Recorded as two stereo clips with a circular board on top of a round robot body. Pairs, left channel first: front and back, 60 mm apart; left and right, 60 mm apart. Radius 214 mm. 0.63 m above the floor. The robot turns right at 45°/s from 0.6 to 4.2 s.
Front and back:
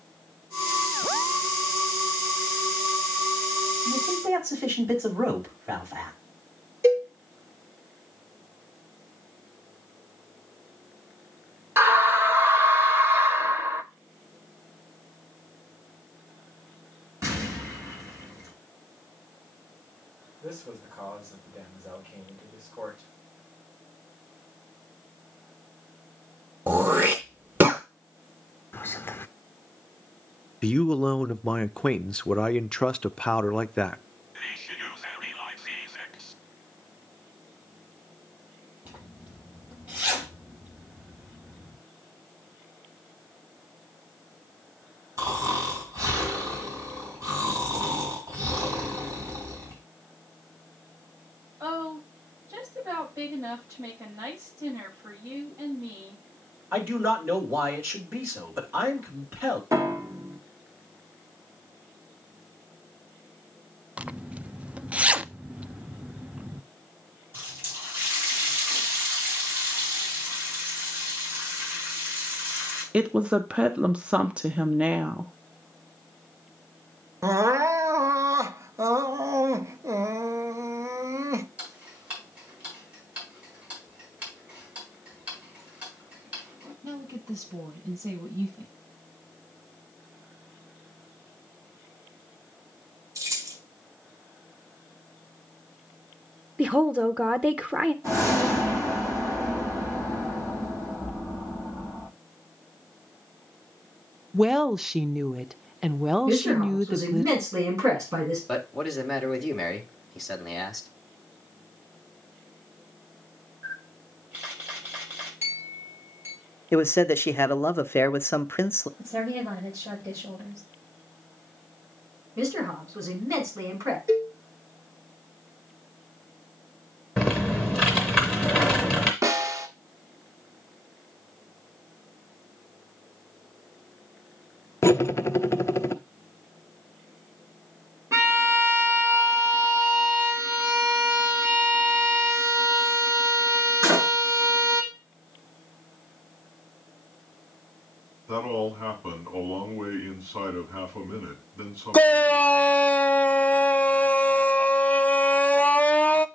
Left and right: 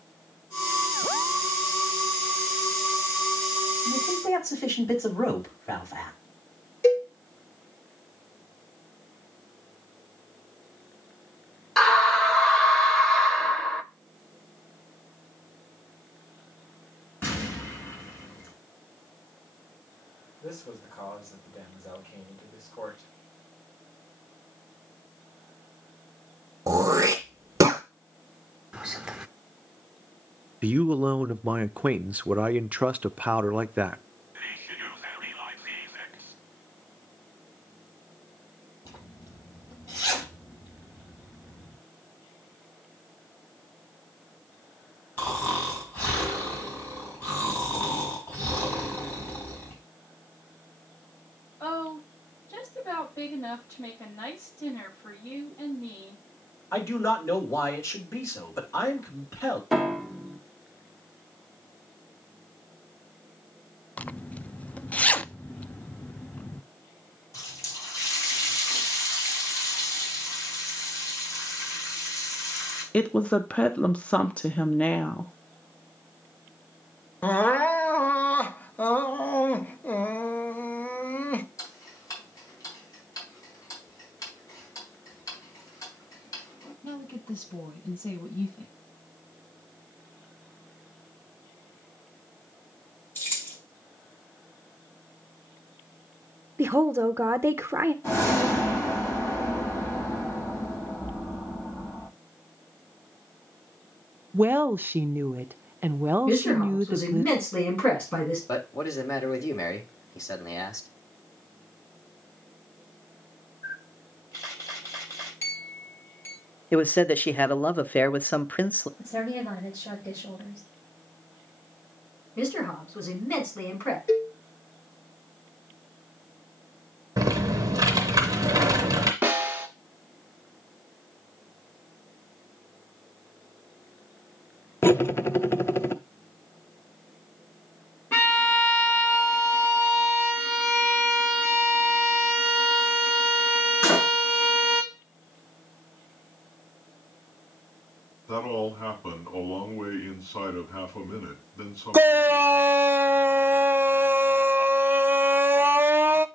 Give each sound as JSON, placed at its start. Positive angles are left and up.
{"t": 3.9, "sound": "a man speaking", "azimuth_deg": 110, "distance_m": 5.0}
{"t": 6.8, "sound": "a cowbell", "azimuth_deg": 140, "distance_m": 3.0}
{"t": 11.8, "sound": "a scream", "azimuth_deg": 165, "distance_m": 1.4}
{"t": 17.2, "sound": "an explosion", "azimuth_deg": 140, "distance_m": 5.5}
{"t": 20.4, "sound": "a man speaking", "azimuth_deg": 115, "distance_m": 4.5}
{"t": 26.7, "sound": "throat clearing", "azimuth_deg": -125, "distance_m": 0.6}
{"t": 28.7, "sound": "whispering", "azimuth_deg": -20, "distance_m": 0.6}
{"t": 30.6, "sound": "a man speaking", "azimuth_deg": -60, "distance_m": 0.6}
{"t": 34.4, "sound": "whispering", "azimuth_deg": -80, "distance_m": 1.1}
{"t": 38.9, "sound": "a zipper", "azimuth_deg": 115, "distance_m": 5.5}
{"t": 45.2, "sound": "snoring", "azimuth_deg": 145, "distance_m": 3.5}
{"t": 51.6, "sound": "a woman speaking", "azimuth_deg": 135, "distance_m": 6.0}
{"t": 56.7, "sound": "a man speaking", "azimuth_deg": 125, "distance_m": 3.5}
{"t": 59.7, "sound": "a piano", "azimuth_deg": 180, "distance_m": 1.4}
{"t": 64.0, "sound": "a zipper", "azimuth_deg": 130, "distance_m": 0.6}
{"t": 67.3, "sound": "a running tap", "azimuth_deg": 120, "distance_m": 2.5}
{"t": 72.9, "sound": "a woman speaking", "azimuth_deg": 130, "distance_m": 1.0}
{"t": 77.2, "sound": "crying", "azimuth_deg": 150, "distance_m": 0.7}
{"t": 81.6, "sound": "ticking", "azimuth_deg": 115, "distance_m": 4.0}
{"t": 86.8, "sound": "a woman speaking", "azimuth_deg": 140, "distance_m": 6.5}
{"t": 93.2, "sound": "keys jangling", "azimuth_deg": 145, "distance_m": 1.7}
{"t": 96.6, "sound": "a woman speaking", "azimuth_deg": -120, "distance_m": 0.8}
{"t": 98.0, "sound": "a whoosh", "azimuth_deg": 135, "distance_m": 5.5}
{"t": 104.3, "sound": "a woman speaking", "azimuth_deg": -105, "distance_m": 0.6}
{"t": 106.3, "sound": "a woman speaking", "azimuth_deg": 145, "distance_m": 4.0}
{"t": 108.5, "sound": "a man speaking", "azimuth_deg": 85, "distance_m": 2.0}
{"t": 113.6, "sound": "a camera shutter", "azimuth_deg": 115, "distance_m": 4.5}
{"t": 115.4, "sound": "a clink", "azimuth_deg": 135, "distance_m": 2.0}
{"t": 116.7, "sound": "a man speaking", "azimuth_deg": 35, "distance_m": 0.7}
{"t": 119.0, "sound": "a woman speaking", "azimuth_deg": 135, "distance_m": 5.5}
{"t": 122.4, "sound": "a woman speaking", "azimuth_deg": 145, "distance_m": 4.0}
{"t": 124.1, "sound": "a cowbell", "azimuth_deg": 135, "distance_m": 2.0}
{"t": 127.2, "sound": "typing on a keyboard", "azimuth_deg": -100, "distance_m": 0.5}
{"t": 129.2, "sound": "a snare drum", "azimuth_deg": -150, "distance_m": 0.9}
{"t": 134.8, "sound": "cutlery clinking", "azimuth_deg": 40, "distance_m": 0.5}
{"t": 138.1, "sound": "a violin", "azimuth_deg": 140, "distance_m": 2.5}
{"t": 143.8, "sound": "a door slam", "azimuth_deg": 140, "distance_m": 6.0}
{"t": 148.3, "sound": "a man speaking", "azimuth_deg": 125, "distance_m": 5.5}
{"t": 151.9, "sound": "a shout", "azimuth_deg": -55, "distance_m": 0.9}